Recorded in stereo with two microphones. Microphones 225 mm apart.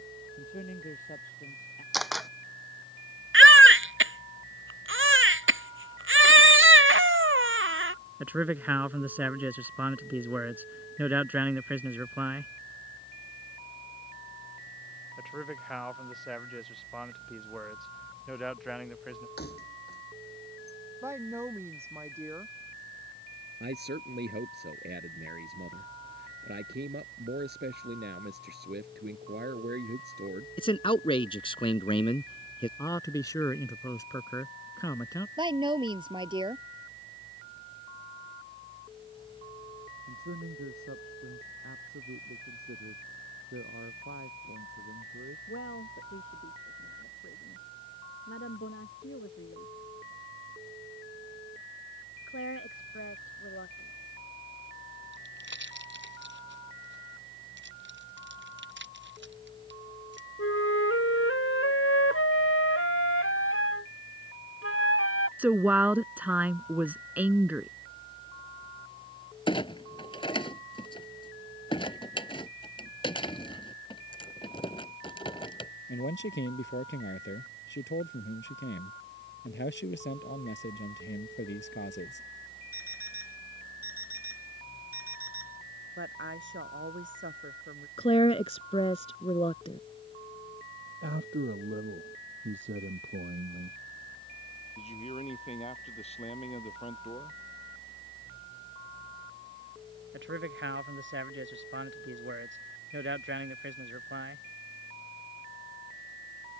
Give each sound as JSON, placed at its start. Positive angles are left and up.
{"t": 0.4, "sound": "a man speaking", "side_deg": 35}
{"t": 1.9, "sound": "a camera shutter", "side_deg": 0}
{"t": 3.3, "sound": "a baby crying", "side_deg": -60}
{"t": 8.2, "sound": "a man speaking", "side_deg": -10}
{"t": 15.2, "sound": "a man speaking", "side_deg": 0}
{"t": 19.4, "sound": "keys jangling", "side_deg": 45}
{"t": 21.0, "sound": "a woman speaking", "side_deg": -10}
{"t": 23.6, "sound": "a man speaking", "side_deg": -50}
{"t": 30.6, "sound": "a man speaking", "side_deg": 25}
{"t": 32.8, "sound": "a man speaking", "side_deg": 15}
{"t": 35.4, "sound": "a woman speaking", "side_deg": -20}
{"t": 40.1, "sound": "a man speaking", "side_deg": -75}
{"t": 45.5, "sound": "a woman speaking", "side_deg": 65}
{"t": 52.3, "sound": "a woman speaking", "side_deg": 70}
{"t": 55.1, "sound": "a pop", "side_deg": -55}
{"t": 60.4, "sound": "a flute", "side_deg": 70}
{"t": 65.4, "sound": "a woman speaking", "side_deg": -5}
{"t": 69.5, "sound": "a clunk", "side_deg": 25}
{"t": 75.9, "sound": "a man speaking", "side_deg": 55}
{"t": 82.7, "sound": "an alarm clock", "side_deg": -80}
{"t": 86.0, "sound": "a woman speaking", "side_deg": -55}
{"t": 88.0, "sound": "a woman speaking", "side_deg": 25}
{"t": 91.0, "sound": "a man speaking", "side_deg": -55}
{"t": 94.8, "sound": "a man speaking", "side_deg": 25}
{"t": 100.1, "sound": "a man speaking", "side_deg": -55}